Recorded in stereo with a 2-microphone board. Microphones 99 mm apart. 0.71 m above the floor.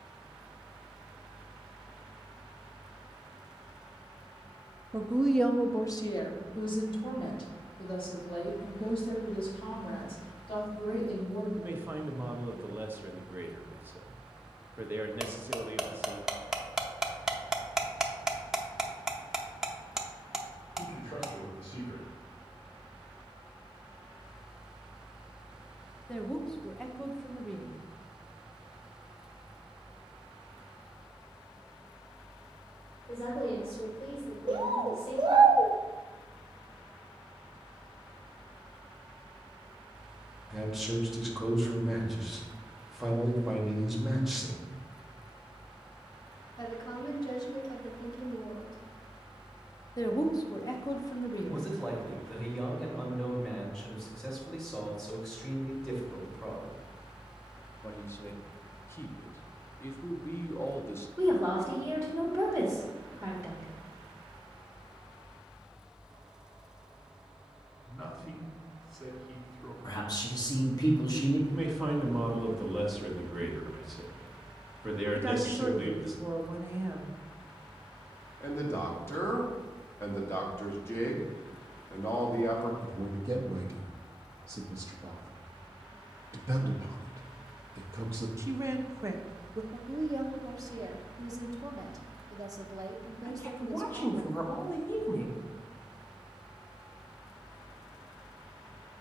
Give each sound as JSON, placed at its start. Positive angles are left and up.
{"t": 4.9, "sound": "a woman speaking", "side_deg": -30, "distance_m": 0.5}
{"t": 11.6, "sound": "a man speaking", "side_deg": -20, "distance_m": 0.6}
{"t": 15.2, "sound": "cutlery clinking", "side_deg": -5, "distance_m": 0.6}
{"t": 20.8, "sound": "a man speaking", "side_deg": 70, "distance_m": 2.0}
{"t": 26.1, "sound": "a woman speaking", "side_deg": 5, "distance_m": 0.6}
{"t": 33.1, "sound": "a woman speaking", "side_deg": 70, "distance_m": 2.5}
{"t": 34.5, "sound": "a bird", "side_deg": -50, "distance_m": 0.6}
{"t": 40.5, "sound": "a man speaking", "side_deg": 0, "distance_m": 1.2}
{"t": 46.6, "sound": "a woman speaking", "side_deg": 45, "distance_m": 1.3}
{"t": 50.0, "sound": "a woman speaking", "side_deg": 40, "distance_m": 0.7}
{"t": 51.5, "sound": "a man speaking", "side_deg": 5, "distance_m": 1.7}
{"t": 57.8, "sound": "a man speaking", "side_deg": 25, "distance_m": 0.6}
{"t": 61.2, "sound": "a woman speaking", "side_deg": -15, "distance_m": 1.3}
{"t": 67.9, "sound": "a man speaking", "side_deg": 5, "distance_m": 1.4}
{"t": 69.8, "sound": "a man speaking", "side_deg": 40, "distance_m": 1.0}
{"t": 71.5, "sound": "a man speaking", "side_deg": 0, "distance_m": 1.0}
{"t": 75.2, "sound": "a woman speaking", "side_deg": -25, "distance_m": 0.7}
{"t": 78.4, "sound": "a man speaking", "side_deg": 25, "distance_m": 1.2}
{"t": 82.8, "sound": "a man speaking", "side_deg": -25, "distance_m": 0.7}
{"t": 88.4, "sound": "a woman speaking", "side_deg": -30, "distance_m": 0.6}
{"t": 89.7, "sound": "a woman speaking", "side_deg": -35, "distance_m": 0.7}
{"t": 93.2, "sound": "a woman speaking", "side_deg": 20, "distance_m": 1.1}